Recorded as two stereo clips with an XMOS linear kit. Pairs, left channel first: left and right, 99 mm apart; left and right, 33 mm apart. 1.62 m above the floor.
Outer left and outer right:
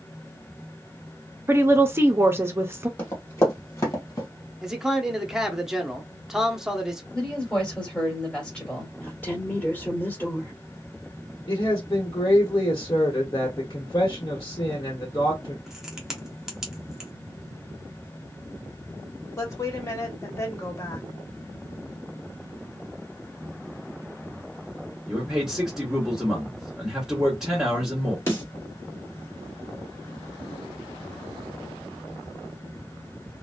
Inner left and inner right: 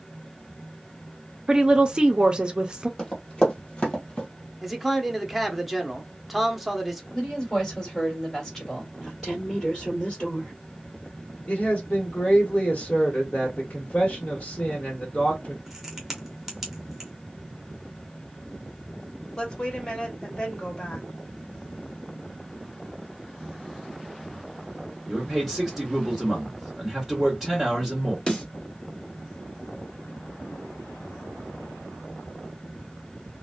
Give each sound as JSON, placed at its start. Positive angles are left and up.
{"t": 1.5, "sound": "a woman speaking", "side_deg": -25, "distance_m": 0.6}
{"t": 3.0, "sound": "running footsteps", "side_deg": 20, "distance_m": 2.0}
{"t": 4.6, "sound": "a man speaking", "side_deg": -5, "distance_m": 0.9}
{"t": 7.1, "sound": "a woman speaking", "side_deg": 10, "distance_m": 1.8}
{"t": 9.0, "sound": "a woman speaking", "side_deg": 20, "distance_m": 1.8}
{"t": 11.5, "sound": "a man speaking", "side_deg": 45, "distance_m": 1.3}
{"t": 15.7, "sound": "a crack", "side_deg": -5, "distance_m": 1.2}
{"t": 19.4, "sound": "a woman speaking", "side_deg": 30, "distance_m": 1.7}
{"t": 25.1, "sound": "a man speaking", "side_deg": -5, "distance_m": 1.2}
{"t": 28.3, "sound": "a snare drum", "side_deg": 25, "distance_m": 1.8}